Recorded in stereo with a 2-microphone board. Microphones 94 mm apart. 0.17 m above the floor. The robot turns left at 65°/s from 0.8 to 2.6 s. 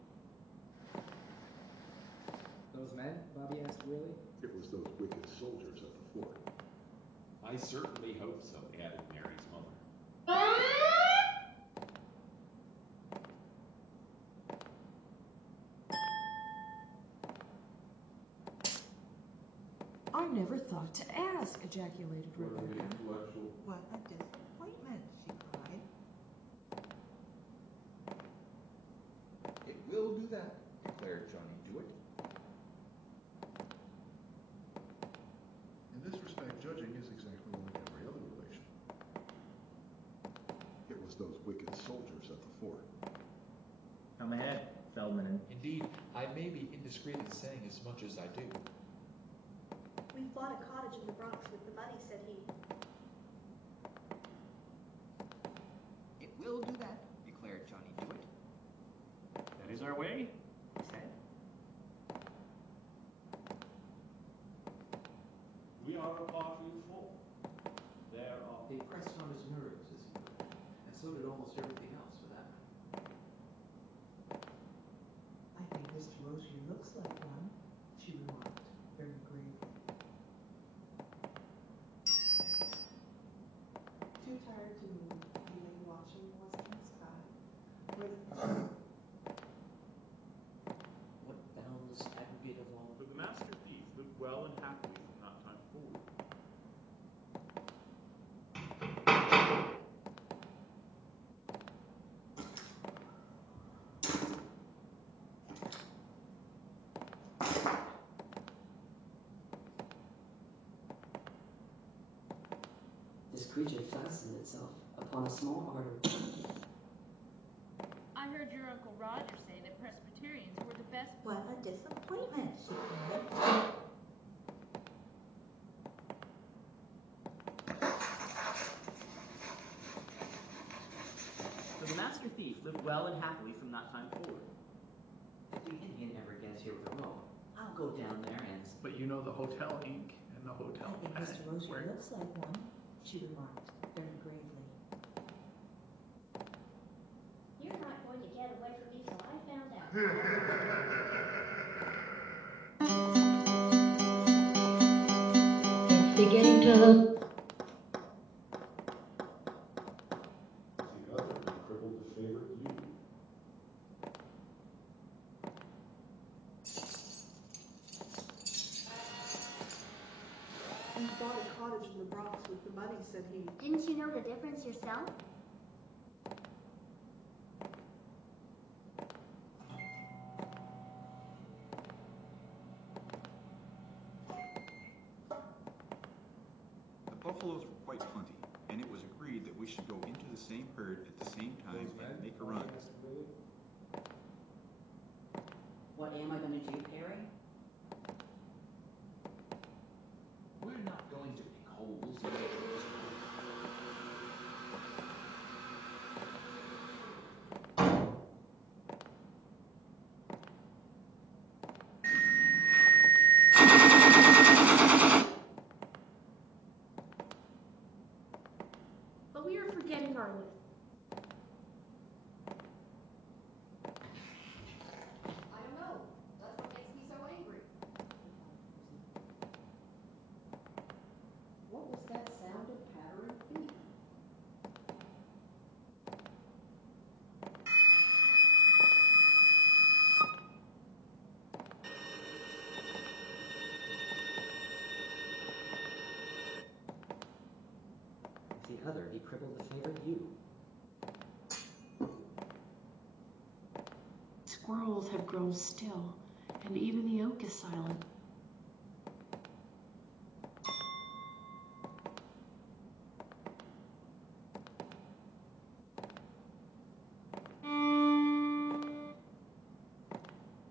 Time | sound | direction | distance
2.7 | a man speaking | 45° left (ahead or behind) | 3 m
4.4 | a man speaking | 15° right (ahead or behind) | 2.5 m
7.4 | a man speaking | 30° left (ahead or behind) | 3.5 m
10.3 | an alarm | 75° left (ahead or behind) | 3 m
15.9 | a clink | 50° left (ahead or behind) | 7 m
18.6 | a dropped coin | 70° left (ahead or behind) | 0.8 m
20.1 | a woman speaking | 20° left (ahead or behind) | 1.1 m
22.4 | a man speaking | 60° left (ahead or behind) | 3 m
23.6 | a woman speaking | 30° left (ahead or behind) | 1.3 m
29.7 | a man speaking | 40° left (ahead or behind) | 2.5 m
35.9 | a man speaking | 5° right (ahead or behind) | 2.5 m
40.9 | a man speaking | 10° left (ahead or behind) | 1.2 m
44.2 | a man speaking | 40° left (ahead or behind) | 1.7 m
45.5 | a man speaking | 15° left (ahead or behind) | 3 m
50.1 | a woman speaking | 15° left (ahead or behind) | 3 m
56.2 | a man speaking | centre (ahead or behind) | 1.2 m
59.6 | a man speaking | 10° right (ahead or behind) | 1.1 m
65.8 | a man speaking | 70° left (ahead or behind) | 4 m
68.7 | a woman speaking | 75° left (ahead or behind) | 7.5 m
75.5 | a woman speaking | 80° left | 8.5 m
82.1 | a bell | 35° left (ahead or behind) | 0.7 m
84.2 | a woman speaking | 65° left (ahead or behind) | 7.5 m
88.3 | writing | 15° left (ahead or behind) | 3 m
91.2 | a man speaking | 65° left (ahead or behind) | 2.5 m
93.0 | a man speaking | 40° right (ahead or behind) | 1.7 m
98.5 | hammering | centre (ahead or behind) | 0.6 m
102.4 | a door slam | 70° left (ahead or behind) | 2.5 m
107.4 | a crack | 65° left (ahead or behind) | 6.5 m
113.3 | a man speaking | 50° left (ahead or behind) | 5.5 m
116.0 | an explosion | 85° right | 0.7 m
118.2 | a woman speaking | 20° right (ahead or behind) | 1.1 m
121.2 | a woman speaking | 40° right (ahead or behind) | 1.6 m
122.7 | sawing | 55° left (ahead or behind) | 6.5 m
127.7 | writing | 10° left (ahead or behind) | 1.5 m
131.8 | a man speaking | 30° left (ahead or behind) | 1.6 m
135.5 | a man speaking | 75° left (ahead or behind) | 5.5 m
138.8 | a man speaking | 20° left (ahead or behind) | 2 m
140.8 | a woman speaking | 60° left (ahead or behind) | 3 m
147.6 | a woman speaking | 60° left (ahead or behind) | 4.5 m
149.8 | laughter | 40° left (ahead or behind) | 2.5 m
152.8 | a guitar | 20° right (ahead or behind) | 1.1 m
155.9 | singing | 20° left (ahead or behind) | 3 m
157.2 | tapping | 5° left (ahead or behind) | 1.1 m
160.8 | a man speaking | 65° left (ahead or behind) | 6.5 m
166.7 | keys jangling | 30° left (ahead or behind) | 2.5 m
168.9 | a phone buzzing | 55° left (ahead or behind) | 6 m
170.9 | a woman speaking | 15° left (ahead or behind) | 2.5 m
173.6 | a woman speaking | 25° left (ahead or behind) | 1.5 m
179.6 | a microwave | 75° left (ahead or behind) | 5.5 m
185.3 | a cupboard door | 40° right (ahead or behind) | 1.9 m
187.1 | a man speaking | 5° left (ahead or behind) | 1.2 m
191.7 | a man speaking | 60° left (ahead or behind) | 3 m
196.0 | a woman speaking | 40° left (ahead or behind) | 4 m
200.6 | a man speaking | 60° left (ahead or behind) | 6 m
202.2 | a blender | 65° left (ahead or behind) | 4.5 m
207.8 | a door slam | 75° left (ahead or behind) | 5 m
212.0 | an alarm | 20° left (ahead or behind) | 2.5 m
213.6 | a gunshot | 20° right (ahead or behind) | 0.7 m
219.3 | a woman speaking | 5° right (ahead or behind) | 2.5 m
224.0 | footsteps | 75° left (ahead or behind) | 4.5 m
225.5 | a woman speaking | 70° left (ahead or behind) | 6.5 m
231.7 | a woman speaking | 45° left (ahead or behind) | 4.5 m
237.7 | a flute | 25° right (ahead or behind) | 1.0 m
241.8 | a violin | 5° right (ahead or behind) | 0.7 m
248.6 | a man speaking | 30° left (ahead or behind) | 1.7 m
251.5 | a clunk | 35° left (ahead or behind) | 1.9 m
254.5 | a woman speaking | 10° right (ahead or behind) | 1.3 m
260.6 | a clink | 80° left | 4 m
267.6 | a violin | 30° left (ahead or behind) | 0.8 m